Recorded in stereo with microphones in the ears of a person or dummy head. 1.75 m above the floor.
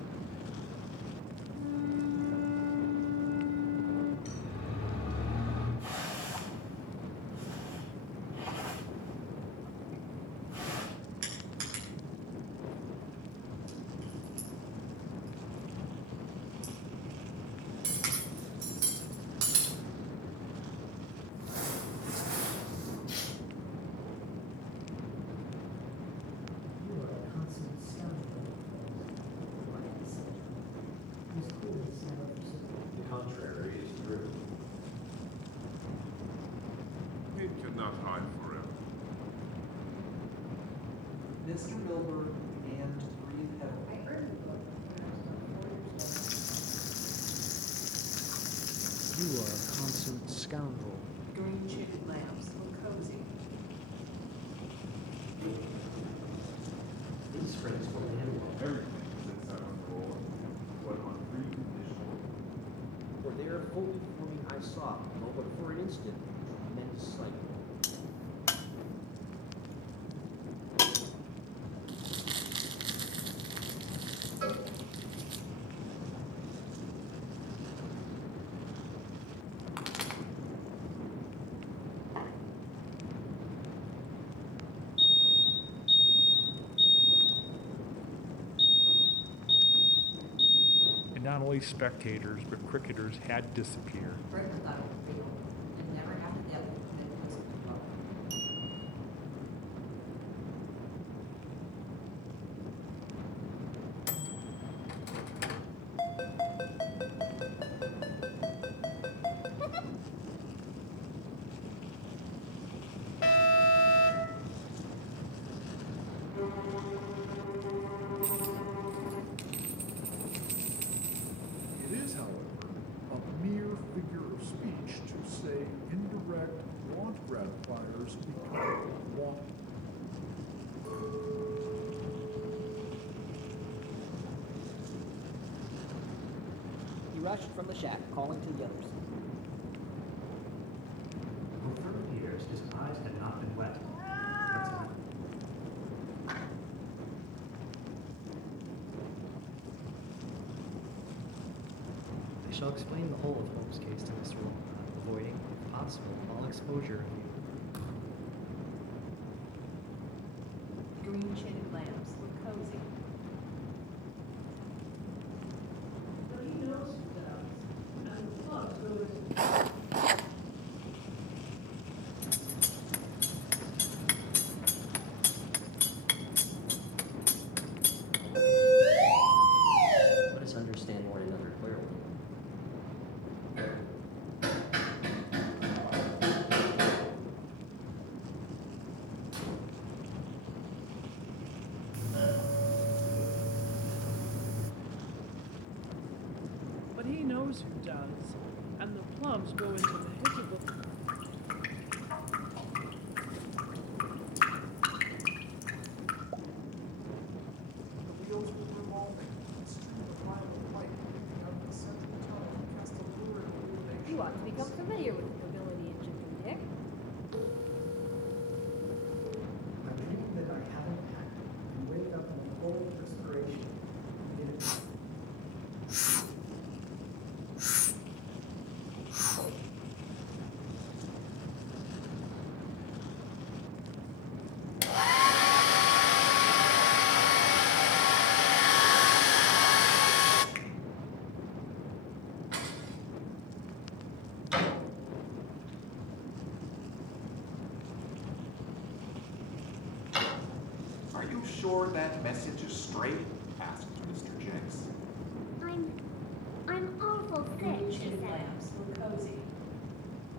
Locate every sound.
1.5 s a flute: 55° right (ahead or behind), 5 m
4.2 s a siren: 35° left (ahead or behind), 9 m; by 5.7 s 25° left (ahead or behind), 7.5 m
5.8 s a whoosh: 10° right (ahead or behind), 8 m
11.2 s crushing: 65° right (ahead or behind), 6 m
17.8 s cutlery clinking: 80° right, 5 m
21.3 s crumpling: 45° right (ahead or behind), 5.5 m
23.1 s tearing paper: 25° left (ahead or behind), 7 m
26.8 s a man speaking: 5° left (ahead or behind), 9 m
32.9 s a man speaking: 15° right (ahead or behind), 8.5 m
37.4 s a man speaking: 70° right (ahead or behind), 1.7 m
41.4 s a woman speaking: 5° left (ahead or behind), 4.5 m
43.9 s a woman speaking: 45° right (ahead or behind), 7.5 m
46.0 s frying: 55° left (ahead or behind), 1.1 m
49.1 s a man speaking: centre (ahead or behind), 0.8 m
51.3 s a woman speaking: 65° right (ahead or behind), 3.5 m
55.4 s cutlery clinking: 75° right (ahead or behind), 5 m
57.3 s a man speaking: 10° right (ahead or behind), 8 m
58.6 s a man speaking: 10° right (ahead or behind), 3.5 m
63.2 s a man speaking: 20° left (ahead or behind), 1.5 m
67.8 s a crack: 15° left (ahead or behind), 0.9 m
71.9 s crumpling: 25° right (ahead or behind), 0.9 m
74.4 s a cowbell: 75° right (ahead or behind), 5 m
79.8 s a pop: centre (ahead or behind), 3 m
82.2 s tapping: 20° right (ahead or behind), 3.5 m
85.0 s a fire alarm: centre (ahead or behind), 7.5 m
91.2 s a man speaking: 45° left (ahead or behind), 0.6 m
94.3 s a woman speaking: 80° right, 4.5 m
98.3 s a clink: 60° right (ahead or behind), 3.5 m
104.1 s a microwave: 50° left (ahead or behind), 1.0 m
106.0 s a ringtone: 15° left (ahead or behind), 1.1 m
109.6 s a giggle: 20° left (ahead or behind), 0.8 m
113.2 s an alarm: 45° left (ahead or behind), 2 m
116.3 s a violin: 30° left (ahead or behind), 2.5 m
118.2 s a dropped coin: 35° right (ahead or behind), 2 m
121.8 s a man speaking: 45° right (ahead or behind), 1.5 m
128.3 s a dog barking: 10° left (ahead or behind), 10 m
130.8 s a clink: 35° right (ahead or behind), 3.5 m
137.1 s a man speaking: 25° right (ahead or behind), 1.0 m
141.6 s a man speaking: 80° right, 5 m
143.8 s a cat meowing: 15° left (ahead or behind), 1.2 m
146.3 s a clap: 20° right (ahead or behind), 6 m
152.4 s a man speaking: 50° right (ahead or behind), 1.4 m
157.7 s a thud: 15° right (ahead or behind), 4.5 m
161.0 s a woman speaking: 5° right (ahead or behind), 4 m
166.3 s a woman speaking: 30° left (ahead or behind), 10 m
169.3 s writing: 40° right (ahead or behind), 0.6 m
172.2 s scissors: 10° left (ahead or behind), 0.7 m
178.3 s a siren: 40° right (ahead or behind), 4 m; by 180.2 s 55° right (ahead or behind), 3.5 m
180.3 s a man speaking: 20° left (ahead or behind), 1.8 m
183.6 s hammering: 45° right (ahead or behind), 4.5 m
189.3 s a gunshot: 20° right (ahead or behind), 3.5 m
191.9 s a doorbell: 65° right (ahead or behind), 0.8 m
197.0 s a woman speaking: 40° right (ahead or behind), 0.6 m
199.6 s a running tap: 45° left (ahead or behind), 1.6 m
206.3 s a pop: 30° right (ahead or behind), 0.5 m
208.1 s a woman speaking: 50° right (ahead or behind), 3 m
214.1 s a woman speaking: 25° left (ahead or behind), 1.4 m
217.3 s a phone ringing: 75° right (ahead or behind), 3.5 m
219.8 s a man speaking: 55° right (ahead or behind), 6 m
224.6 s a whoosh: 70° left (ahead or behind), 0.6 m
234.8 s a hair dryer: 65° left (ahead or behind), 1.0 m
240.6 s a finger snap: 10° left (ahead or behind), 1.3 m
242.5 s breaking glass: 60° right (ahead or behind), 3 m
244.5 s a door slam: 5° right (ahead or behind), 9 m
251.1 s a man speaking: 25° left (ahead or behind), 3.5 m
255.6 s a woman speaking: 35° left (ahead or behind), 0.9 m
257.5 s a woman speaking: 30° right (ahead or behind), 9 m